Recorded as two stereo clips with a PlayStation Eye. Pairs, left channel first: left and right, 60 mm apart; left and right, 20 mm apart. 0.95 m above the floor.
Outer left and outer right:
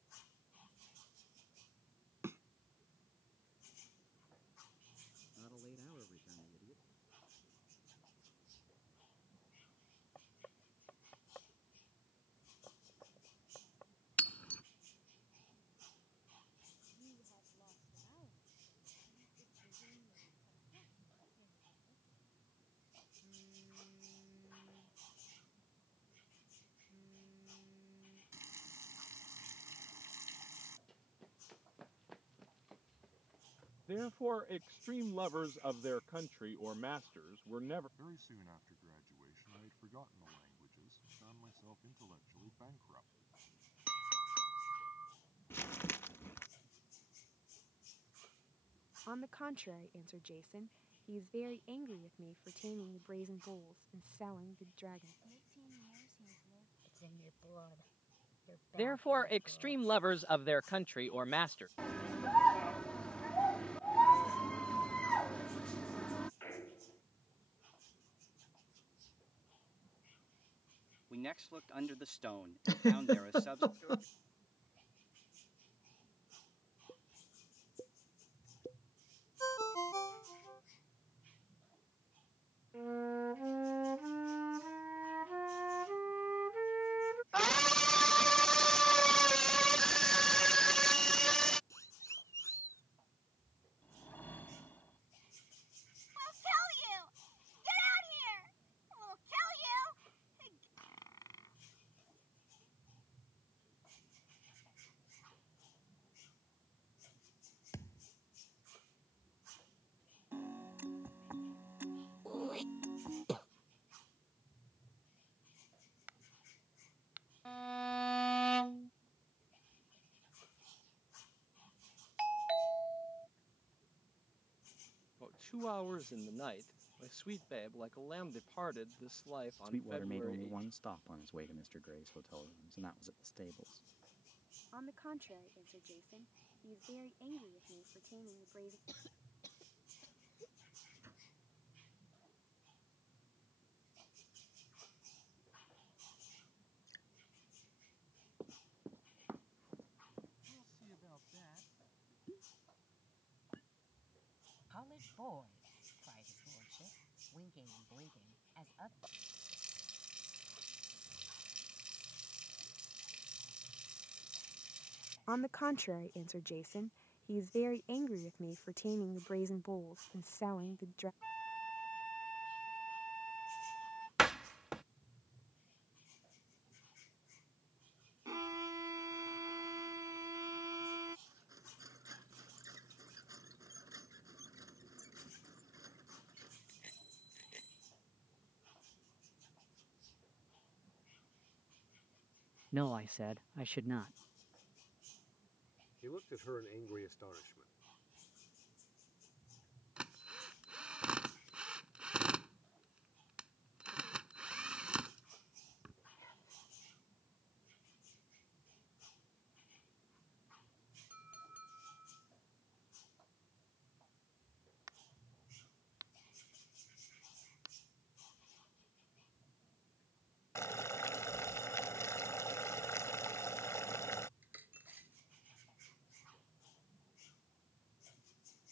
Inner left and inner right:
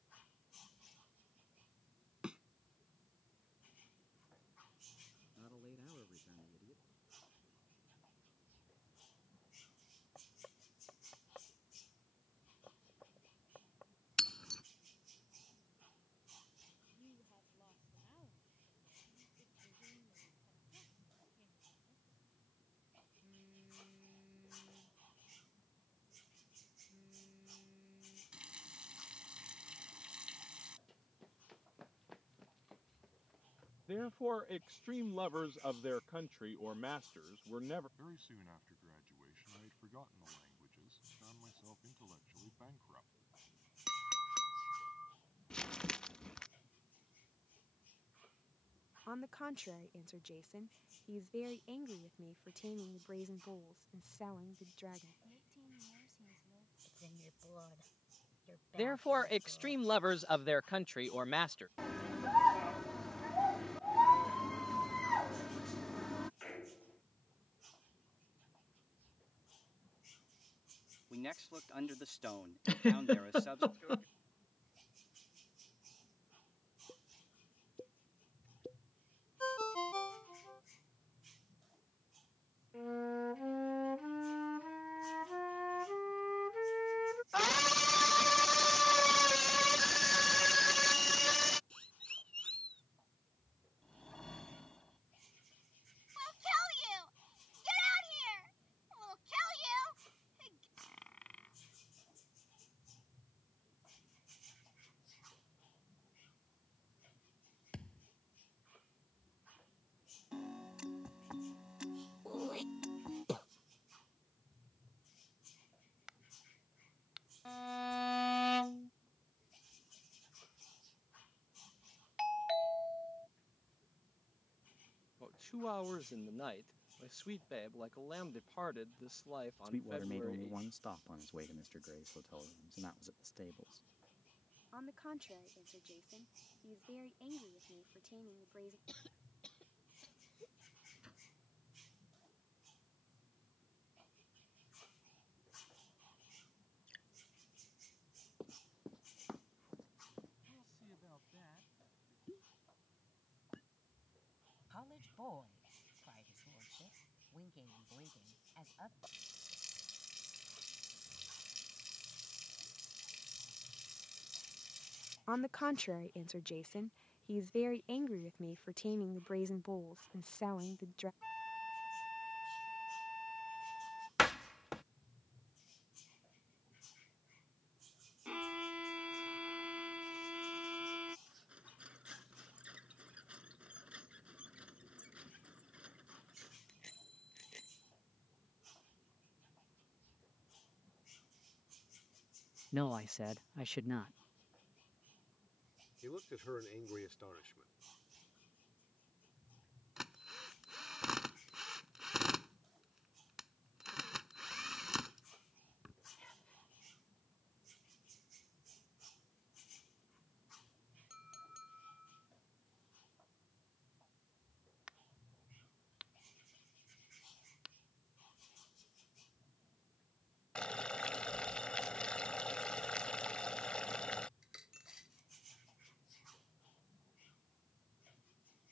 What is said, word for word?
Not a late hour every time, you idiot. You have lost an hour. It's within the Therefore, extreme lovers of their country or masters were never... Very soon after graduation, I had forgotten the languages and found myself intellectually bankrupt. On the contrary, answered Jason, he is very angry with me for taming the brazen bulls and selling the dragon. Eighteen years he has lived. It's in your blood. Your Therefore, extreme blood. lovers of their country or masters... We next looked under the stone and found there a substitute. About two hours in the night, my sweet babe, like a lamb, departed this life on Sweetwater February made only one stop on his way to Mister Gray's hotel rooms, and that was at the stables. On the contrary, answered Jason, he is very angry with me for taming the brazen... We'll see about that. College boy, cried his lordship, winking and blinking, as others... On the contrary, answered Jason, he is very angry with me for taming the brazen bulls and selling the dragon. No, I said, I should not. He looked at her in angry astonishment.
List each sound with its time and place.
2.2 s a thud: 50° right (ahead or behind)
5.4 s a man speaking: 5° right (ahead or behind)
10.2 s knocking: 30° left (ahead or behind)
14.2 s breaking glass: 25° left (ahead or behind)
16.9 s a woman speaking: 80° left
23.2 s a phone buzzing: 60° right (ahead or behind)
28.3 s a running tap: 50° right (ahead or behind)
30.9 s running footsteps: 5° left (ahead or behind); by 33.7 s 5° right (ahead or behind)
33.9 s a man speaking: 35° right (ahead or behind)
38.0 s a man speaking: 75° right (ahead or behind)
43.9 s a clink: 25° right (ahead or behind)
45.5 s crumpling: 40° left (ahead or behind)
49.1 s a woman speaking: 20° right (ahead or behind)
55.2 s a woman speaking: 15° right (ahead or behind)
56.9 s a woman speaking: 70° left (ahead or behind)
58.8 s a man speaking: 25° left (ahead or behind)
61.8 s a scream: 15° left (ahead or behind)
66.4 s a clunk: 45° left (ahead or behind)
71.1 s a man speaking: 10° right (ahead or behind)
72.7 s a giggle: 85° left
76.9 s a pop: 55° left (ahead or behind)
79.4 s a ringtone: 60° left (ahead or behind)
82.7 s a flute: 30° right (ahead or behind)
87.3 s a scream: 10° left (ahead or behind)
91.7 s a siren: 60° left (ahead or behind)
93.8 s a whoosh: 35° left (ahead or behind)
96.2 s a shout: 40° right (ahead or behind)
100.8 s a dropped coin: 85° left
107.7 s a thud: 55° left (ahead or behind)
110.3 s a piano: 40° right (ahead or behind)
112.2 s throat clearing: centre (ahead or behind)
116.1 s a crack: 35° right (ahead or behind)
117.5 s a violin: 15° left (ahead or behind)
122.2 s a doorbell: 20° right (ahead or behind)
125.2 s a man speaking: 15° left (ahead or behind)
129.7 s a man speaking: 15° left (ahead or behind)
134.7 s a woman speaking: 40° right (ahead or behind)
138.9 s a cough: 60° left (ahead or behind)
140.7 s a microwave: 50° right (ahead or behind)
146.9 s dripping: 70° left (ahead or behind)
148.4 s running footsteps: 35° right (ahead or behind); by 150.3 s 40° right (ahead or behind)
150.5 s a man speaking: 15° left (ahead or behind)
152.3 s a pop: 30° left (ahead or behind)
154.7 s a woman speaking: 15° right (ahead or behind)
159.0 s a running tap: 20° right (ahead or behind)
165.3 s a woman speaking: 45° left (ahead or behind)
171.2 s a flute: 20° left (ahead or behind)
174.2 s a door slam: 5° right (ahead or behind)
178.2 s a violin: 75° right (ahead or behind)
181.3 s cutlery clinking: 75° right (ahead or behind)
186.7 s a bicycle bell: 25° left (ahead or behind)
192.7 s a man speaking: 25° right (ahead or behind)
196.0 s a man speaking: 60° left (ahead or behind)
200.0 s a drill: 15° right (ahead or behind)
206.2 s whispering: 70° left (ahead or behind)
211.1 s a clink: 25° right (ahead or behind)
214.9 s a crack: 85° right
220.6 s boiling: 55° left (ahead or behind)
224.4 s a dropped coin: 30° right (ahead or behind)